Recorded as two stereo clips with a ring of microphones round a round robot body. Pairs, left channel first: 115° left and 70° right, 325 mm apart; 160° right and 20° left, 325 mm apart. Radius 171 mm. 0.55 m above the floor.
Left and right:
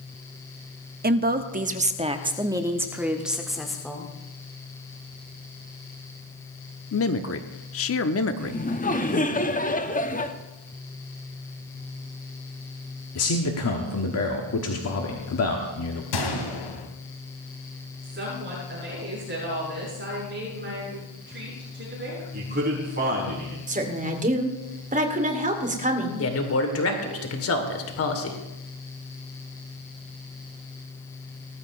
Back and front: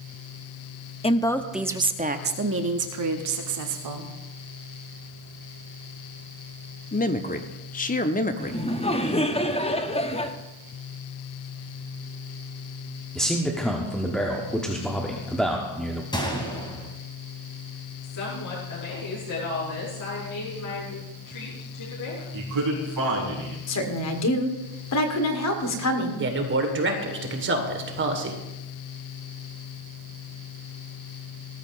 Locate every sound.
1.0 s a woman speaking: 100° right, 0.9 m; by 4.1 s 25° left, 1.7 m
6.9 s a man speaking: 145° left, 0.9 m
8.4 s laughter: 150° left, 1.0 m
13.2 s a man speaking: 115° left, 1.3 m
16.1 s a gunshot: 125° left, 2 m
18.0 s a woman speaking: 125° right, 7.5 m
22.3 s a man speaking: 5° right, 5 m
23.7 s a woman speaking: 130° right, 1.9 m
26.2 s a man speaking: 75° left, 2 m